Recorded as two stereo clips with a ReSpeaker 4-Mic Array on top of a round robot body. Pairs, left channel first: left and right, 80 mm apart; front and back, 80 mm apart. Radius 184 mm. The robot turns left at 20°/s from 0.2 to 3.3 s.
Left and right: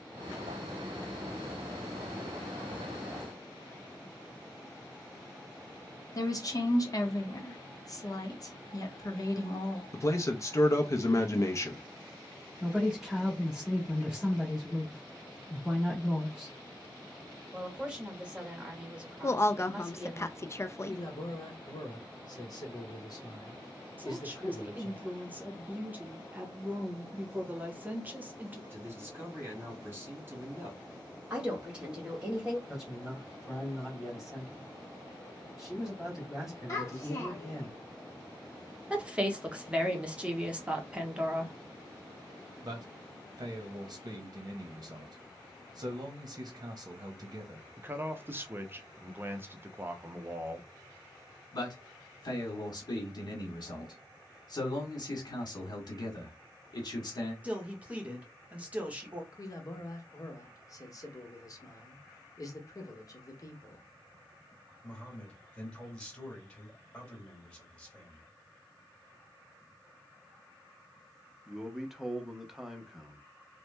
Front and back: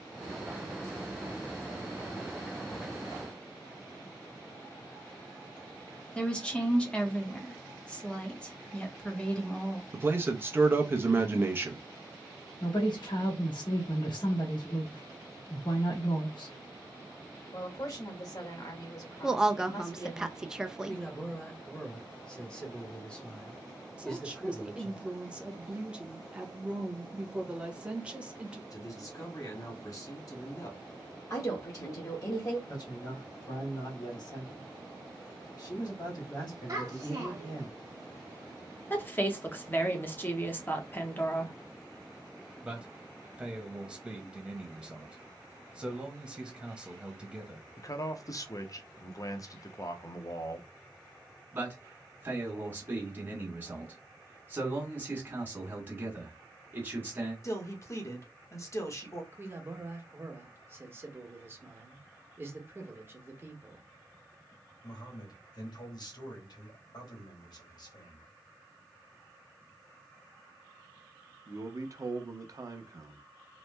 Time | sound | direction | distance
6.2 | a woman speaking | 75° left | 1.2 m
9.9 | a man speaking | 130° left | 0.7 m
12.6 | a woman speaking | 5° right | 1.5 m
17.5 | a woman speaking | 20° right | 1.8 m
19.2 | a woman speaking | 105° left | 0.6 m
20.8 | a man speaking | 80° left | 1.0 m
24.0 | a woman speaking | 125° right | 1.2 m
28.7 | a man speaking | 35° right | 2.0 m
31.3 | a woman speaking | 20° right | 1.5 m
32.7 | a man speaking | straight ahead | 1.9 m
36.7 | a child speaking | 135° left | 1.0 m
38.9 | a woman speaking | 30° right | 1.0 m
42.6 | a man speaking | 105° right | 0.9 m
47.8 | a man speaking | 30° right | 0.8 m
51.5 | a man speaking | 115° left | 1.3 m
57.4 | a man speaking | 25° right | 1.3 m
59.3 | a man speaking | 125° left | 1.2 m
64.8 | a man speaking | 15° left | 1.8 m
71.5 | a man speaking | 175° right | 0.9 m